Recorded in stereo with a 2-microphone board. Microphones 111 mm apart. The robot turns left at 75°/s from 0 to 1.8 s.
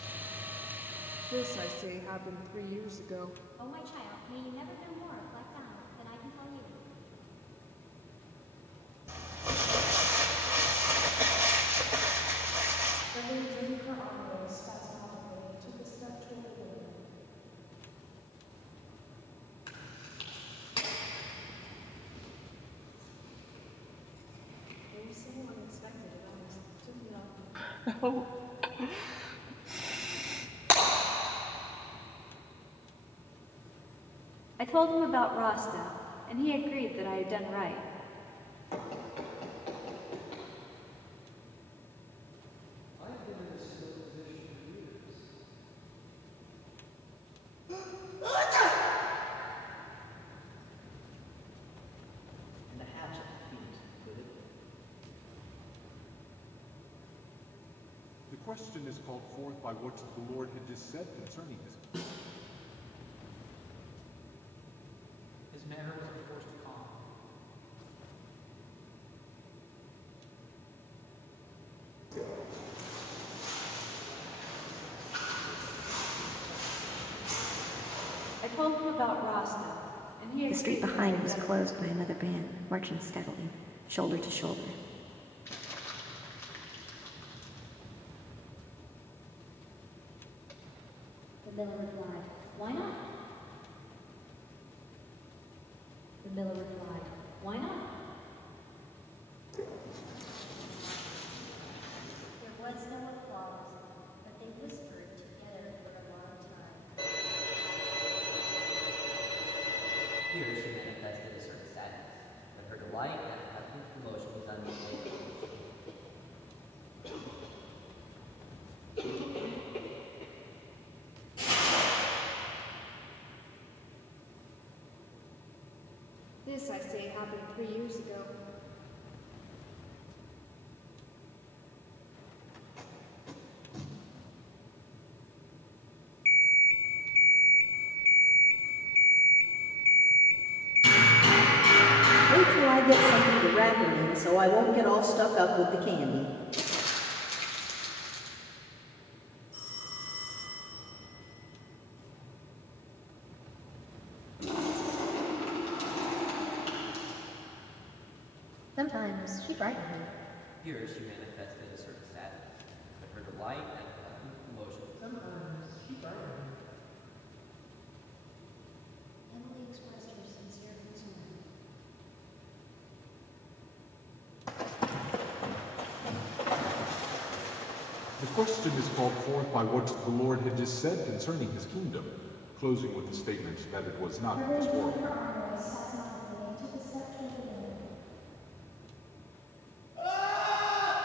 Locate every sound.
1.3 s a woman speaking: 45° right, 0.7 m; by 3.4 s 80° right, 0.7 m
3.6 s a woman speaking: 75° left (ahead or behind), 3 m
9.1 s crumpling: 20° right (ahead or behind), 0.9 m
13.1 s a woman speaking: 55° left (ahead or behind), 3 m
19.7 s chewing: 55° left (ahead or behind), 3.5 m
24.9 s a woman speaking: 60° left (ahead or behind), 2 m
27.6 s laughter: 5° right (ahead or behind), 0.6 m
30.7 s breaking glass: 15° left (ahead or behind), 3 m
34.6 s a woman speaking: 15° left (ahead or behind), 1.0 m
38.7 s running footsteps: 75° left (ahead or behind), 2.5 m
43.0 s a man speaking: 70° left (ahead or behind), 2.5 m
47.7 s a sneeze: 65° left (ahead or behind), 2.5 m
52.7 s a man speaking: 70° left (ahead or behind), 3.5 m
58.3 s a man speaking: 25° left (ahead or behind), 0.9 m
61.9 s a snare drum: 15° left (ahead or behind), 5.5 m
65.5 s a man speaking: 70° left (ahead or behind), 3 m
72.1 s footsteps: 35° left (ahead or behind), 3.5 m; by 78.3 s 75° left (ahead or behind), 11 m
78.4 s a woman speaking: 45° left (ahead or behind), 2 m
80.5 s a woman speaking: 20° right (ahead or behind), 0.7 m
85.5 s crumpling: 25° left (ahead or behind), 1.4 m
91.5 s a woman speaking: 50° left (ahead or behind), 1.5 m
96.2 s a woman speaking: 40° left (ahead or behind), 2 m
99.5 s footsteps: 30° left (ahead or behind), 1.6 m; by 102.3 s 65° left (ahead or behind), 1.7 m
102.4 s a woman speaking: 60° left (ahead or behind), 3 m
107.0 s a violin: 40° left (ahead or behind), 1.8 m
110.3 s a man speaking: 50° left (ahead or behind), 3.5 m
114.6 s a cough: 55° left (ahead or behind), 1.2 m
121.4 s crumpling: 50° left (ahead or behind), 4 m
126.5 s a woman speaking: 60° left (ahead or behind), 1.0 m
132.5 s tape being pulled: centre (ahead or behind), 2 m
136.2 s an alarm clock: 75° right (ahead or behind), 0.8 m
140.8 s hammering: 55° left (ahead or behind), 5 m
142.3 s a woman speaking: 20° left (ahead or behind), 1.4 m
146.5 s crumpling: 65° left (ahead or behind), 1.8 m
149.5 s a phone ringing: 40° left (ahead or behind), 4 m
154.4 s a splash: 75° left (ahead or behind), 4 m
158.8 s a woman speaking: 35° right (ahead or behind), 1.0 m
160.6 s a man speaking: 5° right (ahead or behind), 2.5 m
165.0 s a woman speaking: 50° left (ahead or behind), 3 m
169.3 s a woman speaking: 80° left, 4.5 m
174.5 s running footsteps: 30° left (ahead or behind), 1.3 m; by 179.1 s 80° left, 6.5 m
178.2 s a man speaking: 35° left (ahead or behind), 1.2 m
184.3 s a woman speaking: 55° left (ahead or behind), 3.5 m
189.9 s crying: 50° left (ahead or behind), 3.5 m